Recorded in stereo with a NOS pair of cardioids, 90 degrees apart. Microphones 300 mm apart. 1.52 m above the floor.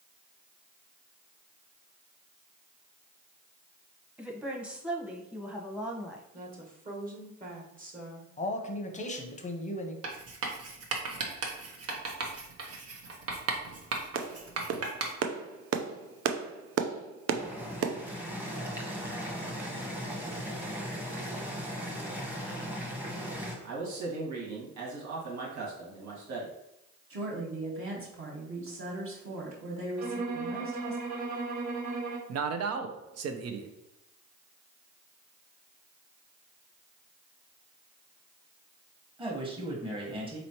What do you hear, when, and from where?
4.2 s a woman speaking: 5° right, 1.1 m
6.3 s a woman speaking: 30° right, 1.4 m
8.4 s a man speaking: 25° left, 0.8 m
10.0 s writing: 55° right, 1.0 m
14.2 s a clap: 55° right, 0.7 m
17.3 s boiling: 5° right, 1.1 m
23.6 s a man speaking: 70° right, 1.9 m
27.1 s a woman speaking: 45° right, 1.7 m
30.0 s a violin: 70° right, 1.0 m
32.3 s a man speaking: 55° right, 0.7 m
39.2 s a man speaking: 15° right, 1.3 m